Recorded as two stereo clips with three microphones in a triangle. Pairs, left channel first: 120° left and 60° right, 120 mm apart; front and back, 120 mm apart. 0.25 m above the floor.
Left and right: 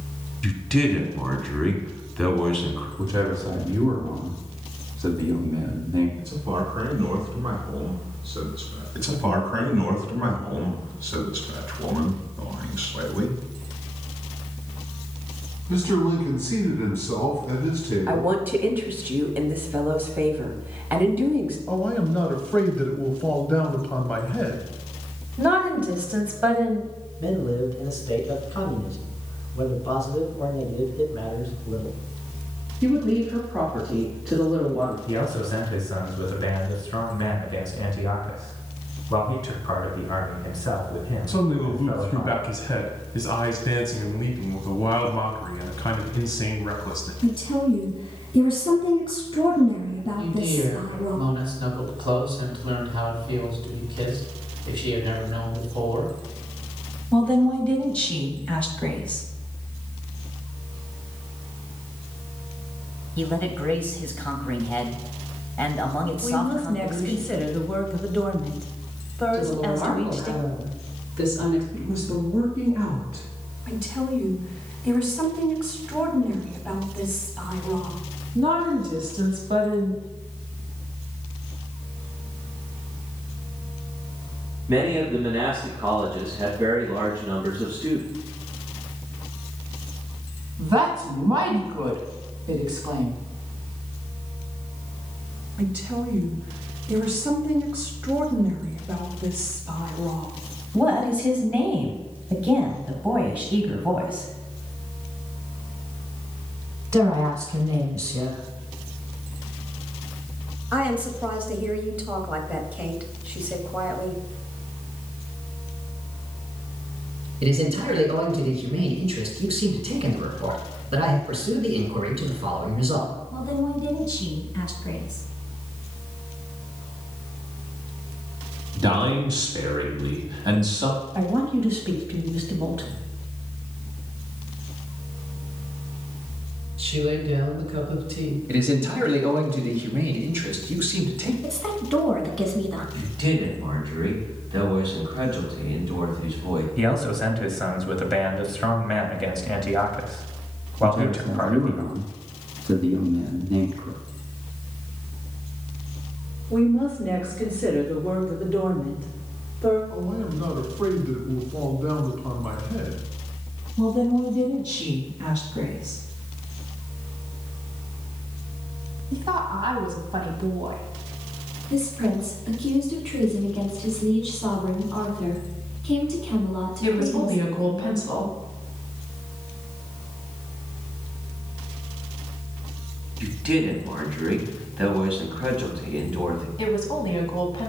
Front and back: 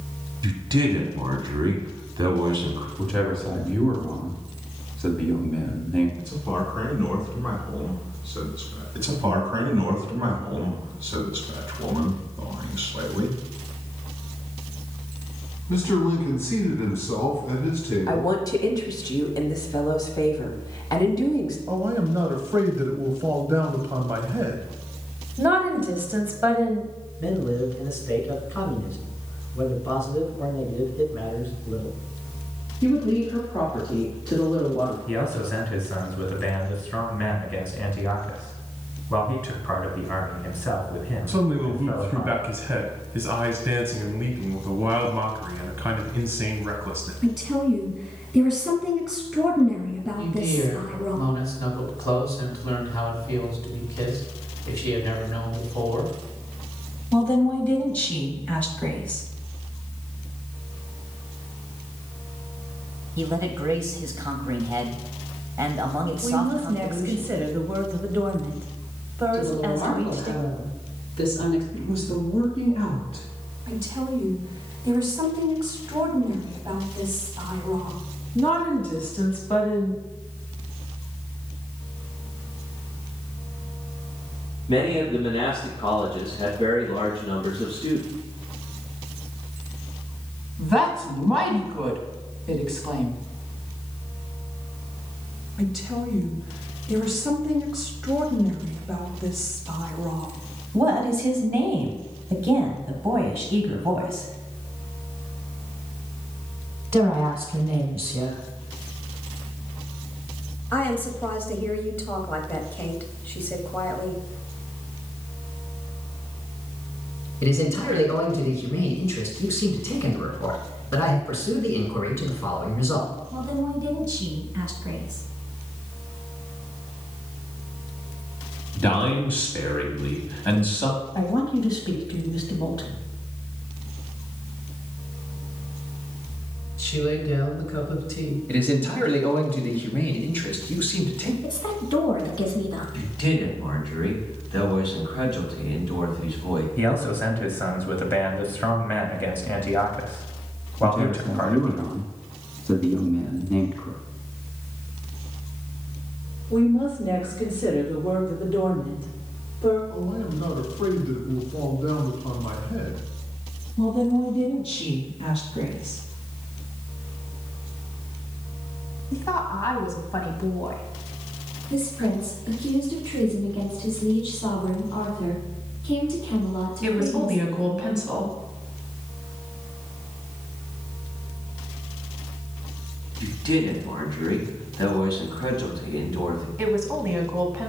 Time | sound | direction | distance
0.4 | a man speaking | 150° right | 1.4 m
3.0 | a man speaking | 80° right | 1.6 m
6.2 | a man speaking | 60° right | 1.9 m
8.9 | a man speaking | 125° right | 1.2 m
15.7 | a man speaking | 60° left | 1.8 m
18.1 | a woman speaking | straight ahead | 1.1 m
21.7 | a man speaking | straight behind | 0.9 m
25.4 | a woman speaking | 125° right | 1.1 m
27.2 | a man speaking | 60° left | 2 m
32.8 | a woman speaking | 20° left | 2 m
35.1 | a man speaking | 70° left | 2.5 m
41.3 | a man speaking | 125° left | 1.2 m
47.2 | a woman speaking | 85° left | 2 m
50.2 | a man speaking | 50° right | 2 m
57.1 | a woman speaking | 55° left | 1.4 m
63.2 | a man speaking | 170° left | 1.2 m
66.2 | a woman speaking | 165° right | 1.0 m
69.3 | a woman speaking | 25° left | 2.5 m
71.7 | a woman speaking | 20° left | 2 m
73.7 | a woman speaking | 140° right | 1.7 m
78.3 | a woman speaking | 70° right | 2 m
84.7 | a man speaking | 5° left | 1.6 m
90.6 | a woman speaking | 85° right | 2 m
95.6 | a woman speaking | 95° right | 0.9 m
100.7 | a woman speaking | 130° right | 1.8 m
106.9 | a woman speaking | 120° right | 1.6 m
110.7 | a woman speaking | 20° right | 0.9 m
117.4 | a man speaking | 65° right | 2 m
123.3 | a woman speaking | 140° left | 1.3 m
128.8 | a man speaking | 65° right | 1.7 m
131.2 | a man speaking | 15° right | 1.6 m
136.8 | a woman speaking | 60° right | 2 m
138.5 | a man speaking | 40° right | 1.1 m
141.4 | a woman speaking | 30° left | 1.8 m
142.9 | a man speaking | 30° right | 2 m
146.8 | a man speaking | 35° left | 1.1 m
150.8 | a man speaking | 75° right | 1.9 m
156.5 | a woman speaking | 45° left | 3 m
159.9 | a man speaking | 15° left | 2 m
163.8 | a woman speaking | 15° left | 1.8 m
169.1 | a woman speaking | 50° right | 1.4 m
171.7 | a woman speaking | 35° left | 3 m
176.8 | a woman speaking | 100° left | 1.6 m
183.2 | a man speaking | 15° left | 1.7 m
186.6 | a woman speaking | 100° left | 1.2 m